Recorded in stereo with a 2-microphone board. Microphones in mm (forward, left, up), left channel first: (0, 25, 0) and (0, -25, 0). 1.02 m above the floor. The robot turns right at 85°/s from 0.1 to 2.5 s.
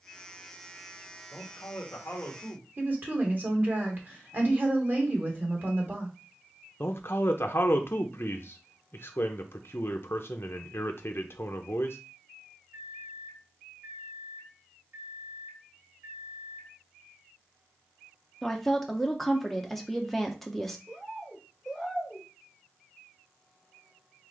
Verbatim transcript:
Don't call it a hollow tube. He was tooling its own drag, and he had a lady with him upon the box. Don't call it a hollow tube, please, exclaimed the peculiar person in an irritated tone of voice. So I felt a little comforted as we advanced to the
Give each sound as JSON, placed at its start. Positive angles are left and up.
{"t": 1.3, "sound": "a man speaking", "azimuth_deg": 55, "distance_m": 1.5}
{"t": 2.8, "sound": "a woman speaking", "side_deg": -35, "distance_m": 1.4}
{"t": 6.8, "sound": "a man speaking", "side_deg": 50, "distance_m": 0.5}
{"t": 12.7, "sound": "a microwave", "side_deg": -35, "distance_m": 1.0}
{"t": 18.4, "sound": "a woman speaking", "side_deg": 5, "distance_m": 0.8}
{"t": 20.9, "sound": "a bird", "side_deg": -5, "distance_m": 1.0}